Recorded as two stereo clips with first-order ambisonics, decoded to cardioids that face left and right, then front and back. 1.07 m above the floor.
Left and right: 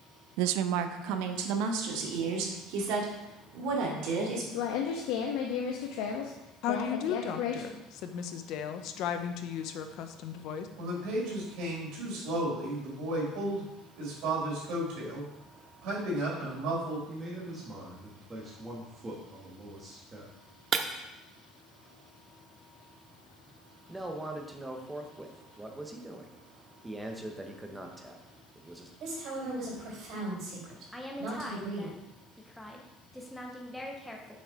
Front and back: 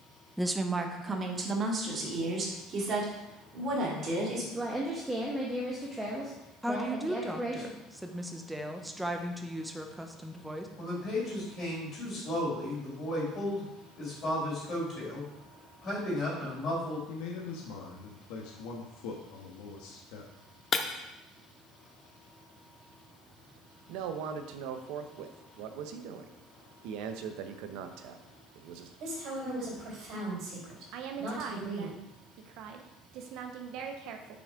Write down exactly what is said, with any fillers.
This remark coming to the master's ears, he said, "What I did is..." "Do I understand, my dear Mister Traddles?" "How do you do, Doctor?" said Missus Dale, striving to use her accustomed voice. When the pages came too slowly, the boy pulled his father's coattail, piping up and muffled. He made up his mind and placed one foot on the lowest step. Nell wanted to know forthwith what was he doing. He answered that he could not tell. It was a... This, however, was a profound secret. "I am a Not tie, he cried, dismounting very carefully.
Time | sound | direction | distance
0.4 | a woman speaking | 90° right | 0.5 m
4.5 | a woman speaking | 95° left | 1.1 m
6.6 | a woman speaking | 95° left | 0.8 m
10.8 | a man speaking | 60° right | 4 m
17.1 | a man speaking | 15° right | 1.3 m
20.7 | breaking glass | 55° right | 0.7 m
23.9 | a man speaking | 175° right | 0.9 m
29.0 | a woman speaking | 135° right | 4.5 m
30.9 | a woman speaking | straight behind | 0.7 m